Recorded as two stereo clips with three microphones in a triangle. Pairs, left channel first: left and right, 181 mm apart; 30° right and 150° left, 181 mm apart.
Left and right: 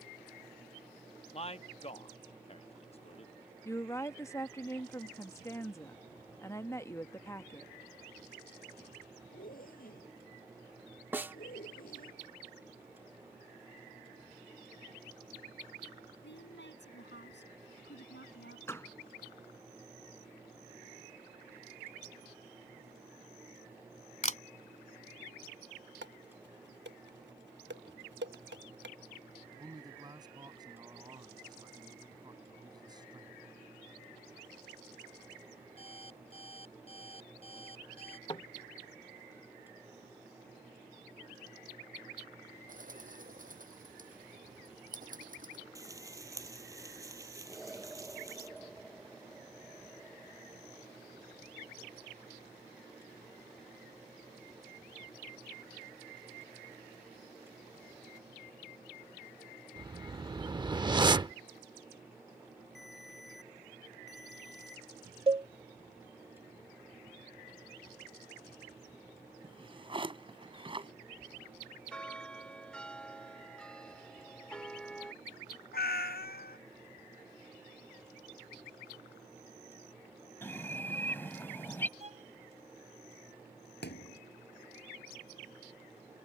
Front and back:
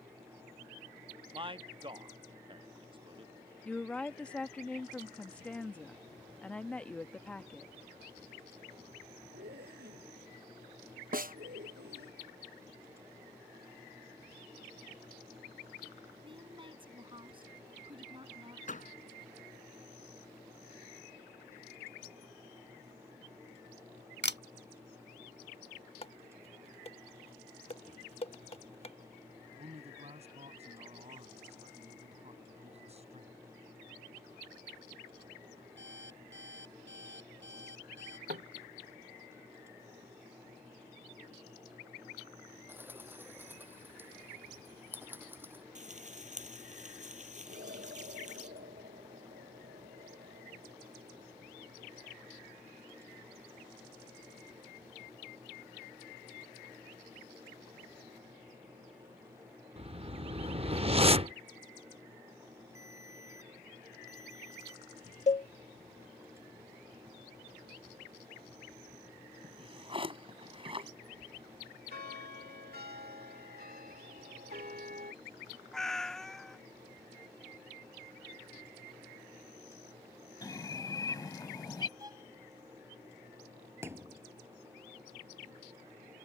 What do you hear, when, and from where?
1.3 s a man speaking: 110° left
3.6 s a woman speaking: 45° left
9.3 s a zipper: 125° left
11.1 s a snare drum: 170° right
16.2 s a woman speaking: 90° left
18.7 s a door slam: 15° left
24.2 s a camera shutter: 135° left
26.0 s dishes clattering: 85° right
29.6 s a man speaking: 155° right
35.8 s an alarm clock: 145° left
38.3 s knocking: 150° left
42.7 s a bird: 130° right
45.8 s frying: 160° right
47.5 s an explosion: straight behind
59.8 s a whoosh: 150° right
62.8 s a ringtone: 75° left
65.3 s a cowbell: 50° right
69.4 s a drawer: 150° right
71.1 s a bell: 175° left
75.7 s a cat meowing: 55° left
80.4 s a bird: 20° left
82.0 s a violin: 140° right
83.8 s a thud: 75° left